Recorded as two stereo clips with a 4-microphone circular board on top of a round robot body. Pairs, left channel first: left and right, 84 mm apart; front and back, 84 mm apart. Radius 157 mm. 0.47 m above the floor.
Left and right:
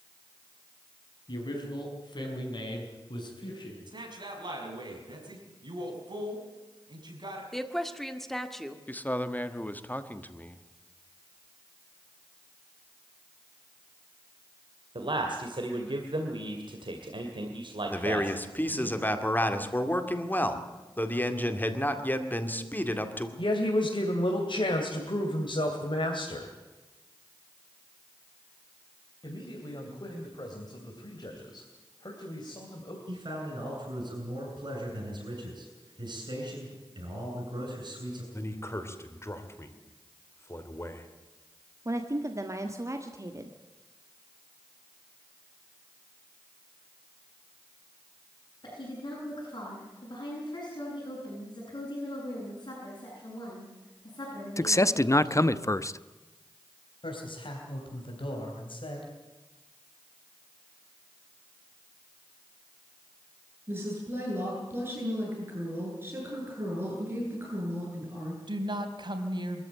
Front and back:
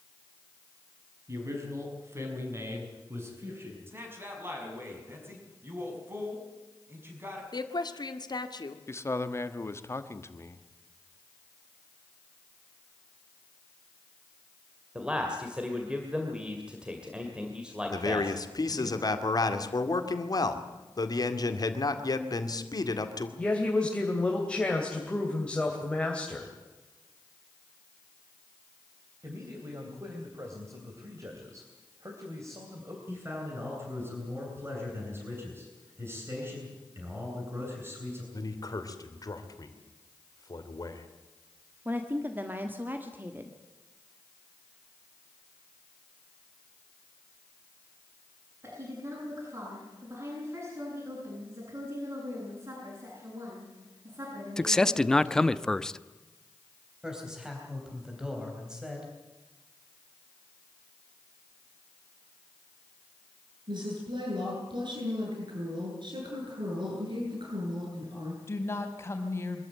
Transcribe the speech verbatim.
The original family name was Fuchs. Snatch that light away, Betsy. You old fool. Ain't you got... The equestrian statue. You saw the man who was talking to me. At last, he said he would give them leave to take to anything each liked. The various pieces of apparatus were working well, though the engine had not yet been speeded up to... Yet he was given little chance to prove himself the master. Immediately on quitting the presence of the three judges, Hercules saw them open. He found in all fruits of more pleasure than his riches, his station, and all the grosser sweets of... Then he cursed and dropped me, fled away. When I think of them, I am so agitated. But he did not look far, for behind the first door he opened was a cozy little room with supper set for one. A supper... Success did not come at first. Perseus half opened the door and said, Missus Blaylock, blushing like a girl, shook her curl and gave the colonel an arm. Do not come near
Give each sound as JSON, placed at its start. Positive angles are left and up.
{"t": 1.3, "sound": "a man speaking", "azimuth_deg": 125, "distance_m": 5.0}
{"t": 3.9, "sound": "a man speaking", "azimuth_deg": -120, "distance_m": 6.0}
{"t": 7.5, "sound": "a woman speaking", "azimuth_deg": 5, "distance_m": 2.0}
{"t": 8.9, "sound": "a man speaking", "azimuth_deg": 35, "distance_m": 1.5}
{"t": 14.9, "sound": "a man speaking", "azimuth_deg": -100, "distance_m": 2.5}
{"t": 17.9, "sound": "a man speaking", "azimuth_deg": 25, "distance_m": 2.5}
{"t": 23.4, "sound": "a woman speaking", "azimuth_deg": 80, "distance_m": 3.0}
{"t": 29.2, "sound": "a man speaking", "azimuth_deg": 125, "distance_m": 3.0}
{"t": 33.1, "sound": "a man speaking", "azimuth_deg": -120, "distance_m": 8.0}
{"t": 38.3, "sound": "a man speaking", "azimuth_deg": 35, "distance_m": 3.0}
{"t": 41.9, "sound": "a woman speaking", "azimuth_deg": -125, "distance_m": 1.7}
{"t": 48.6, "sound": "a woman speaking", "azimuth_deg": 130, "distance_m": 8.5}
{"t": 54.6, "sound": "a man speaking", "azimuth_deg": 80, "distance_m": 0.9}
{"t": 57.0, "sound": "a man speaking", "azimuth_deg": 100, "distance_m": 3.5}
{"t": 63.7, "sound": "a woman speaking", "azimuth_deg": -150, "distance_m": 8.5}
{"t": 68.5, "sound": "a woman speaking", "azimuth_deg": -60, "distance_m": 3.5}